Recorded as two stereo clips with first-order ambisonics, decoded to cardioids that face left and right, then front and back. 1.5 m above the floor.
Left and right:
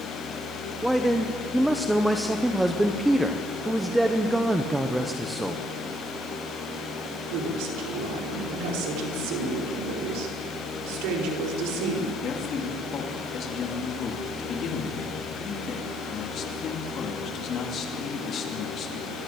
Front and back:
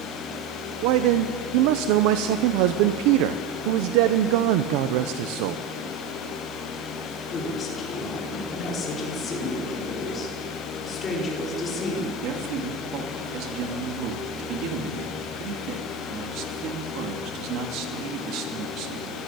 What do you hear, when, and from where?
0.8 s a man speaking: 175° right, 0.8 m
7.3 s a woman speaking: 70° right, 4.5 m
12.2 s a man speaking: 145° left, 2.5 m